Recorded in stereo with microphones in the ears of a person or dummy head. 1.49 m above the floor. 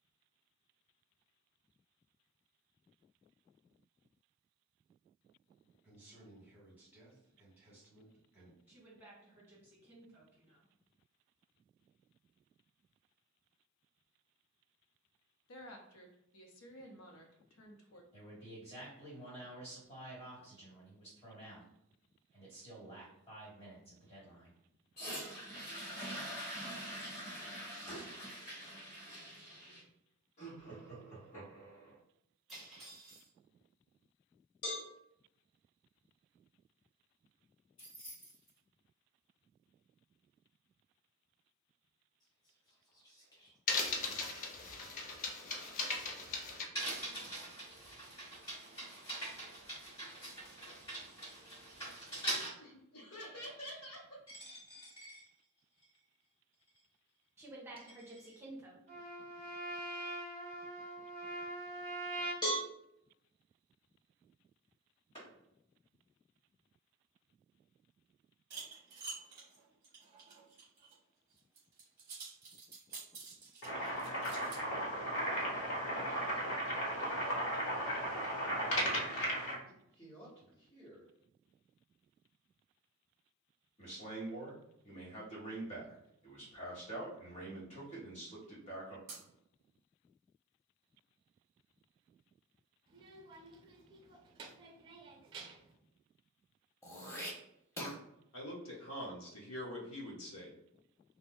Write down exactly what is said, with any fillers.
Concerning Herod's death and testament and... She went back to her gypsy kinfolk, you know. Thereafter, the Assyrian monarch turned toward... There would be exactly one hour's supply of oxygen when he was thrown out, and it still lacked five minutes of the deadline. She went back to her gypsy kinfolk. He ought to be here. Miss Langmore, you may have the ring back. It was passed out, and Raymond took it and slipped it back up. No one, because he got to go players. I looked at Hans to hear what he would say.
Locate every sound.
5.8 s a man speaking: 10° right (ahead or behind), 1.4 m
8.7 s a woman speaking: 10° right (ahead or behind), 1.6 m
15.5 s a woman speaking: 80° left, 0.6 m
18.1 s a man speaking: 35° left (ahead or behind), 1.7 m
25.0 s a toilet flushing: 40° left (ahead or behind), 1.4 m
30.4 s laughter: 45° left (ahead or behind), 1.1 m
32.5 s cutlery clinking: centre (ahead or behind), 1.6 m
34.6 s a cowbell: 60° left (ahead or behind), 1.2 m
37.8 s keys jangling: 35° left (ahead or behind), 1.8 m
42.2 s whispering: 25° left (ahead or behind), 0.6 m
43.7 s a crack: 40° left (ahead or behind), 0.6 m
46.8 s a crack: 25° left (ahead or behind), 1.5 m
52.6 s laughter: 75° left (ahead or behind), 1.1 m
54.3 s a dropped coin: 25° left (ahead or behind), 1.4 m
57.4 s a woman speaking: 10° right (ahead or behind), 0.8 m
58.9 s a trumpet: 15° left (ahead or behind), 1.6 m
62.4 s a cowbell: 25° left (ahead or behind), 0.7 m
65.2 s a clap: 35° left (ahead or behind), 1.8 m
68.5 s cutlery clinking: 20° right (ahead or behind), 1.0 m
73.6 s boiling: 70° left (ahead or behind), 0.9 m
79.7 s a man speaking: 25° left (ahead or behind), 1.4 m
83.8 s a man speaking: 35° left (ahead or behind), 1.2 m
89.1 s breaking glass: 20° right (ahead or behind), 1.2 m
92.9 s a child speaking: 25° right (ahead or behind), 0.6 m
96.8 s throat clearing: 15° left (ahead or behind), 0.7 m
98.3 s a man speaking: 75° left (ahead or behind), 1.0 m